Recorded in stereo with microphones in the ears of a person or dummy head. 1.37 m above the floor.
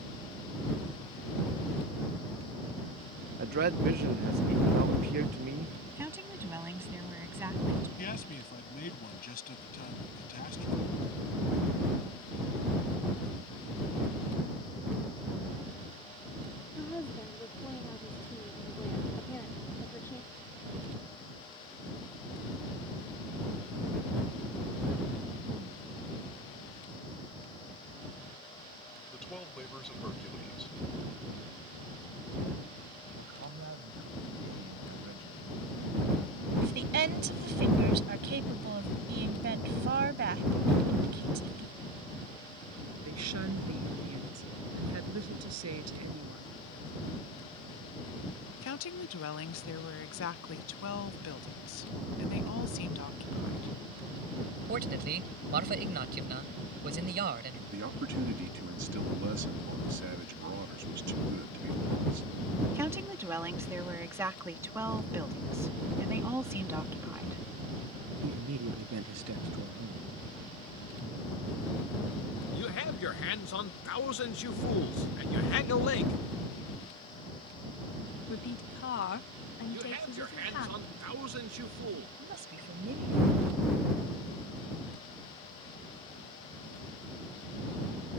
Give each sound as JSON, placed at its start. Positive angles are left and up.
{"t": 3.4, "sound": "a man speaking", "side_deg": -50}
{"t": 6.0, "sound": "a woman speaking", "side_deg": -15}
{"t": 8.0, "sound": "a man speaking", "side_deg": 45}
{"t": 16.8, "sound": "a woman speaking", "side_deg": 10}
{"t": 29.1, "sound": "a man speaking", "side_deg": 0}
{"t": 33.2, "sound": "a man speaking", "side_deg": -75}
{"t": 36.6, "sound": "a woman speaking", "side_deg": -55}
{"t": 43.0, "sound": "a woman speaking", "side_deg": -85}
{"t": 48.6, "sound": "a woman speaking", "side_deg": 75}
{"t": 54.7, "sound": "a man speaking", "side_deg": -50}
{"t": 57.7, "sound": "a man speaking", "side_deg": -60}
{"t": 62.7, "sound": "a woman speaking", "side_deg": -15}
{"t": 68.2, "sound": "a man speaking", "side_deg": -85}
{"t": 72.5, "sound": "a man speaking", "side_deg": 65}
{"t": 78.3, "sound": "a woman speaking", "side_deg": 60}
{"t": 79.7, "sound": "a man speaking", "side_deg": -85}
{"t": 82.2, "sound": "a woman speaking", "side_deg": -50}